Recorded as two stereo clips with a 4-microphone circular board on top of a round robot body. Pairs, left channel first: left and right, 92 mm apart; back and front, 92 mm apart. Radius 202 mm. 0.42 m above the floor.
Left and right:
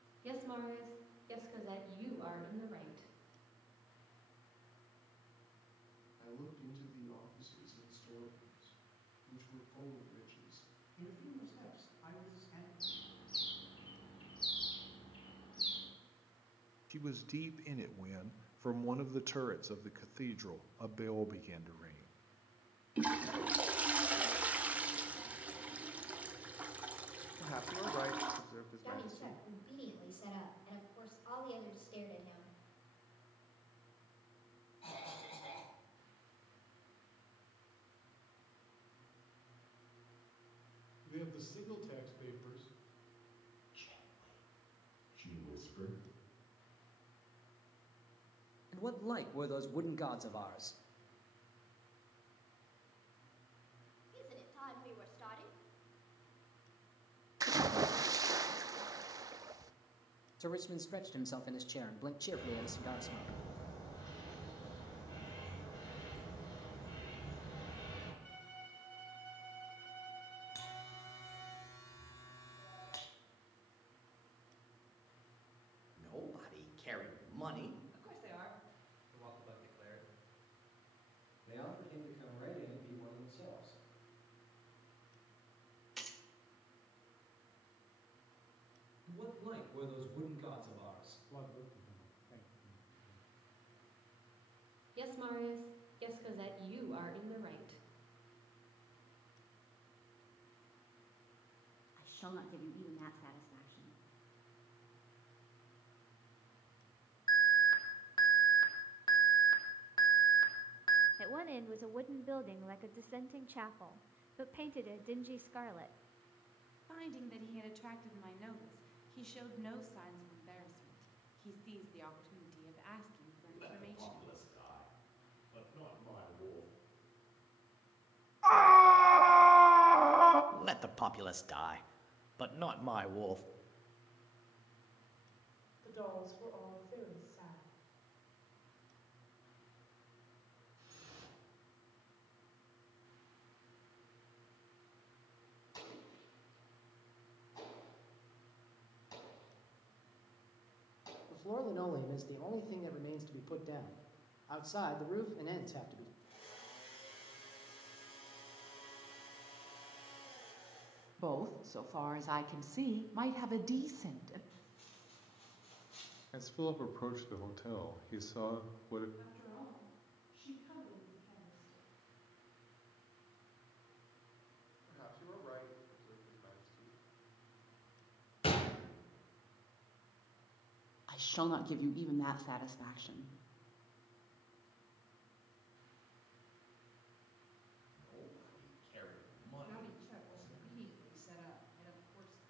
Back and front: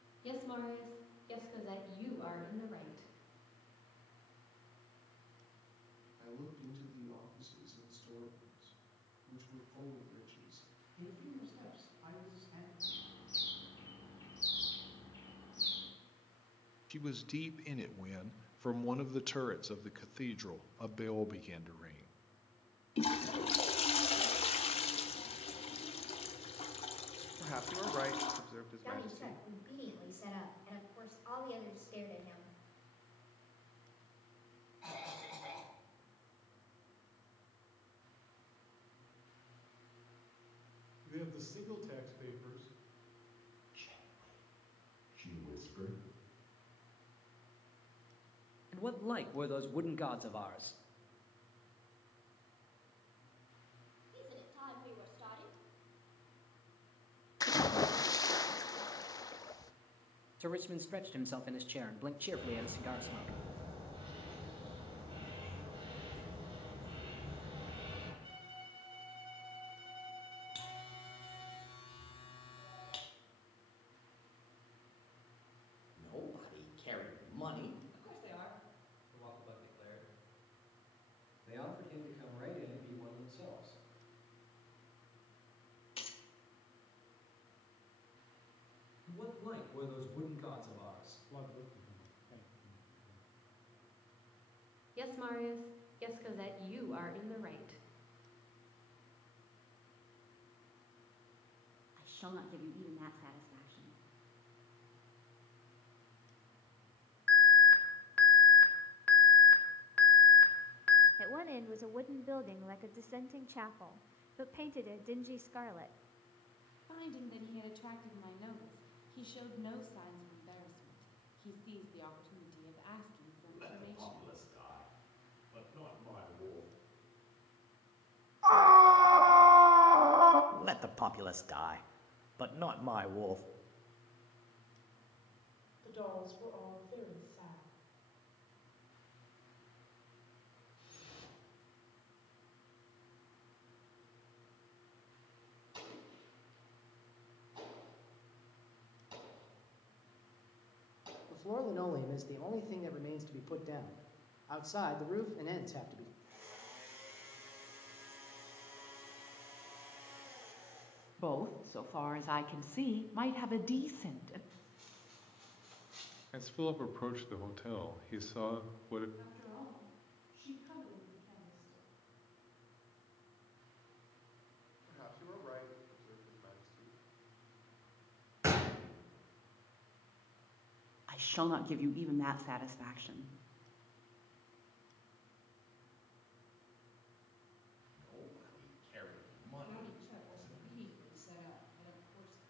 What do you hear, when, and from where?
0.2 s a woman speaking: 160° right, 3.5 m; by 3.1 s 125° right, 4.5 m
6.2 s a man speaking: 45° left, 4 m
11.0 s a man speaking: 35° left, 5 m
12.8 s a bird: 120° left, 3 m
16.9 s a man speaking: 100° right, 0.7 m
23.0 s a toilet flushing: 165° right, 0.7 m
27.4 s a man speaking: 105° left, 1.1 m
28.8 s a woman speaking: 110° left, 3.5 m
34.8 s a cough: 85° left, 3.5 m
41.0 s a man speaking: 60° left, 2.5 m
43.7 s a man speaking: 70° left, 5.5 m
48.7 s a man speaking: 115° left, 1.1 m
54.1 s a woman speaking: 10° left, 2.5 m
57.4 s a splash: 135° right, 0.7 m
60.4 s a man speaking: 65° left, 0.9 m
62.3 s a bird: 40° left, 4.5 m
68.2 s a violin: 20° left, 3 m
70.5 s a buzzer: 145° left, 0.5 m
76.0 s a man speaking: straight behind, 2.5 m
77.9 s a man speaking: 150° right, 3 m
81.4 s a man speaking: 95° left, 3.5 m
86.0 s keys jangling: straight behind, 1.6 m
89.1 s a man speaking: 120° right, 5 m
91.3 s a man speaking: 145° left, 1.6 m
95.0 s a woman speaking: 75° right, 2 m
102.0 s a woman speaking: 45° left, 1.5 m
107.3 s an alarm: 110° left, 3 m
111.2 s a woman speaking: 40° right, 0.8 m
116.9 s a woman speaking: 175° left, 1.8 m
123.4 s a man speaking: 70° left, 7 m
128.4 s a scream: 5° left, 0.9 m
130.5 s a man speaking: straight ahead, 0.9 m
135.8 s a woman speaking: 145° left, 2.5 m
140.8 s dripping: 150° right, 4.5 m
145.7 s an explosion: 40° left, 6 m
151.3 s a man speaking: 130° left, 1.5 m
156.2 s a blender: 70° left, 2.5 m
161.2 s a woman speaking: 120° right, 1.1 m
164.5 s footsteps: 80° left, 6 m; by 166.2 s 85° left, 5 m
166.3 s a man speaking: 110° left, 1.1 m
169.2 s a woman speaking: 60° left, 4.5 m
174.9 s a man speaking: 130° left, 2.5 m
178.4 s a gunshot: 65° left, 1.0 m
181.1 s a woman speaking: 60° left, 1.0 m
187.9 s a man speaking: 80° left, 5 m
189.7 s a woman speaking: 170° left, 2.5 m